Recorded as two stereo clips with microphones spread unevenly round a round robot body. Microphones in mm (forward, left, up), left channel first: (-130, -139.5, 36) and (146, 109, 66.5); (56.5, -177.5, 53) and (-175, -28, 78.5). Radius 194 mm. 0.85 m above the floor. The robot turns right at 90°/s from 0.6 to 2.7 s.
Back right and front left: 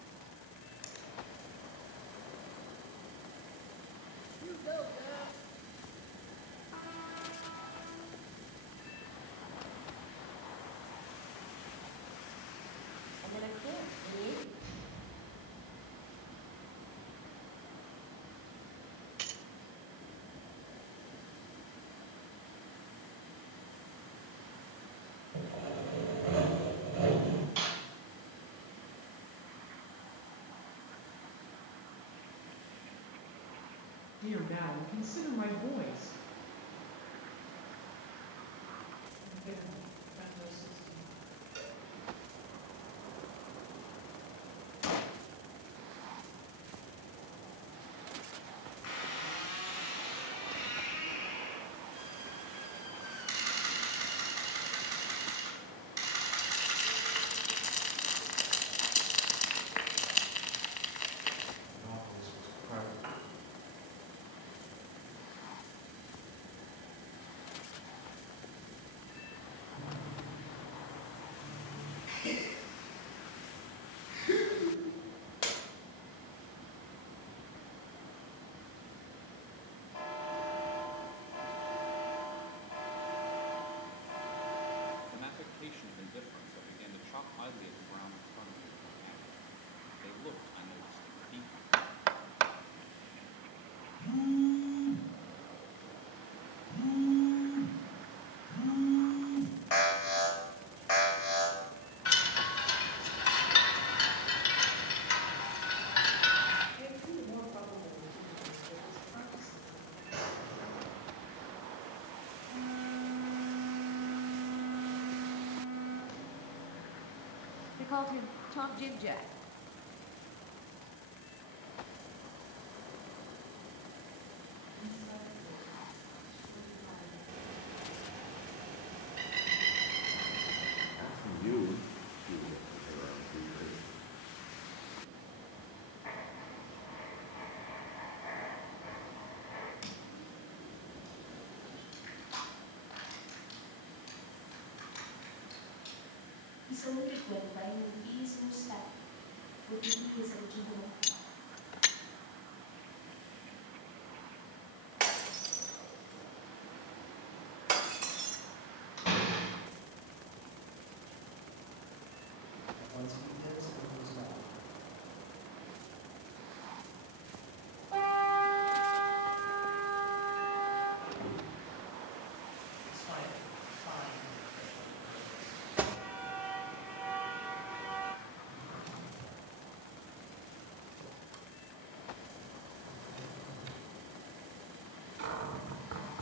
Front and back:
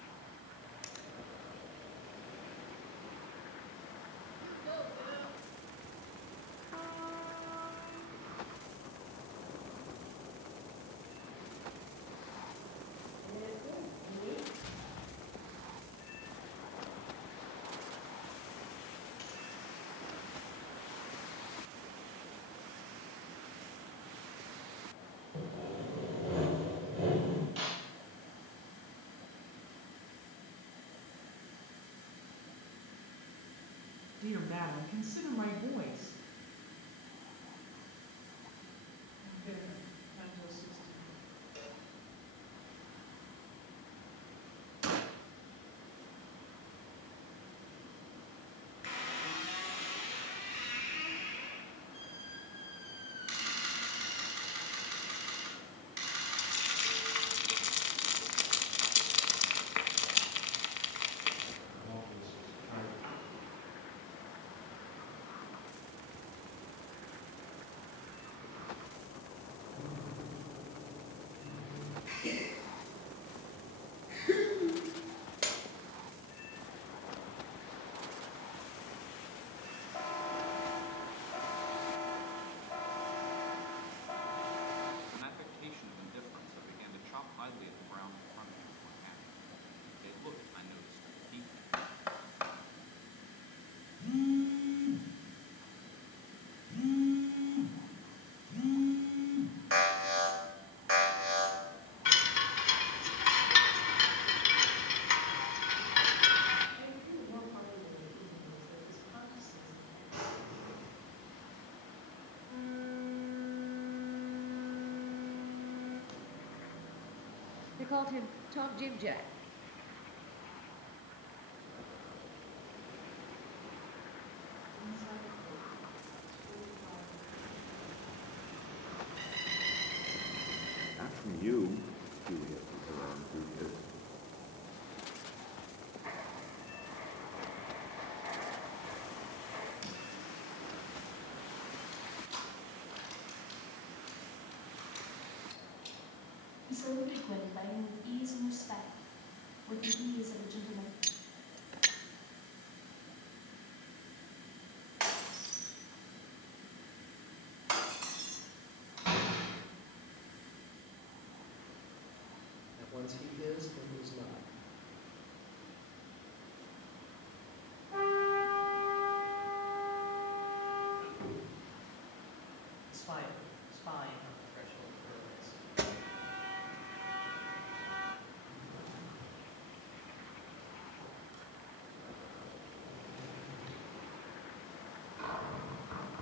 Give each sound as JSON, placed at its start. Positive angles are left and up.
{"t": 0.8, "sound": "a finger snap", "azimuth_deg": -85, "distance_m": 2.0}
{"t": 4.4, "sound": "a child speaking", "azimuth_deg": 140, "distance_m": 1.0}
{"t": 6.7, "sound": "a trumpet", "azimuth_deg": -135, "distance_m": 2.5}
{"t": 13.2, "sound": "a woman speaking", "azimuth_deg": 80, "distance_m": 1.6}
{"t": 14.6, "sound": "an explosion", "azimuth_deg": 160, "distance_m": 5.0}
{"t": 19.2, "sound": "keys jangling", "azimuth_deg": 45, "distance_m": 0.7}
{"t": 25.3, "sound": "sawing", "azimuth_deg": 90, "distance_m": 2.5}
{"t": 27.6, "sound": "a snare drum", "azimuth_deg": 85, "distance_m": 5.0}
{"t": 34.2, "sound": "a woman speaking", "azimuth_deg": 165, "distance_m": 1.6}
{"t": 39.2, "sound": "a woman speaking", "azimuth_deg": -135, "distance_m": 7.0}
{"t": 41.5, "sound": "a cowbell", "azimuth_deg": 100, "distance_m": 1.6}
{"t": 44.8, "sound": "a gunshot", "azimuth_deg": 180, "distance_m": 0.5}
{"t": 48.8, "sound": "a squeak", "azimuth_deg": -100, "distance_m": 6.0}
{"t": 53.3, "sound": "a camera shutter", "azimuth_deg": 125, "distance_m": 3.5}
{"t": 56.4, "sound": "frying", "azimuth_deg": -70, "distance_m": 1.2}
{"t": 61.7, "sound": "a man speaking", "azimuth_deg": 115, "distance_m": 5.5}
{"t": 63.0, "sound": "a piano", "azimuth_deg": 125, "distance_m": 3.0}
{"t": 69.8, "sound": "a piano", "azimuth_deg": -120, "distance_m": 8.5}
{"t": 72.1, "sound": "a gasp", "azimuth_deg": -135, "distance_m": 8.5}
{"t": 75.4, "sound": "breaking glass", "azimuth_deg": -155, "distance_m": 2.5}
{"t": 79.9, "sound": "a buzzer", "azimuth_deg": -115, "distance_m": 4.0}
{"t": 85.0, "sound": "a man speaking", "azimuth_deg": 155, "distance_m": 1.2}
{"t": 91.7, "sound": "knocking", "azimuth_deg": 60, "distance_m": 0.7}
{"t": 94.0, "sound": "a phone buzzing", "azimuth_deg": -95, "distance_m": 2.5}
{"t": 99.7, "sound": "an alarm", "azimuth_deg": -170, "distance_m": 4.0}
{"t": 102.0, "sound": "a chime", "azimuth_deg": -80, "distance_m": 1.3}
{"t": 106.8, "sound": "a woman speaking", "azimuth_deg": 150, "distance_m": 4.5}
{"t": 110.1, "sound": "a drawer", "azimuth_deg": 105, "distance_m": 5.0}
{"t": 112.4, "sound": "a flute", "azimuth_deg": 90, "distance_m": 3.5}
{"t": 116.1, "sound": "a microwave", "azimuth_deg": -140, "distance_m": 4.0}
{"t": 117.8, "sound": "a woman speaking", "azimuth_deg": -160, "distance_m": 1.0}
{"t": 124.7, "sound": "a woman speaking", "azimuth_deg": -130, "distance_m": 8.5}
{"t": 127.3, "sound": "a bird", "azimuth_deg": 110, "distance_m": 2.0}
{"t": 131.0, "sound": "a man speaking", "azimuth_deg": -120, "distance_m": 1.4}
{"t": 136.0, "sound": "writing", "azimuth_deg": -135, "distance_m": 8.0}
{"t": 139.8, "sound": "footsteps", "azimuth_deg": -175, "distance_m": 2.5}
{"t": 141.9, "sound": "crushing", "azimuth_deg": -150, "distance_m": 6.5}
{"t": 146.7, "sound": "a woman speaking", "azimuth_deg": -110, "distance_m": 7.0}
{"t": 149.8, "sound": "cutlery clinking", "azimuth_deg": -150, "distance_m": 0.6}
{"t": 155.0, "sound": "breaking glass", "azimuth_deg": 110, "distance_m": 1.7}
{"t": 159.0, "sound": "a door slam", "azimuth_deg": 150, "distance_m": 3.5}
{"t": 162.8, "sound": "a man speaking", "azimuth_deg": -125, "distance_m": 3.5}
{"t": 167.9, "sound": "a trumpet", "azimuth_deg": 75, "distance_m": 3.5}
{"t": 170.9, "sound": "a squeak", "azimuth_deg": -175, "distance_m": 4.0}
{"t": 172.9, "sound": "a man speaking", "azimuth_deg": -110, "distance_m": 7.5}
{"t": 175.8, "sound": "an alarm", "azimuth_deg": 130, "distance_m": 1.1}
{"t": 178.4, "sound": "a drawer", "azimuth_deg": 95, "distance_m": 2.0}
{"t": 185.2, "sound": "a cupboard door", "azimuth_deg": 105, "distance_m": 2.0}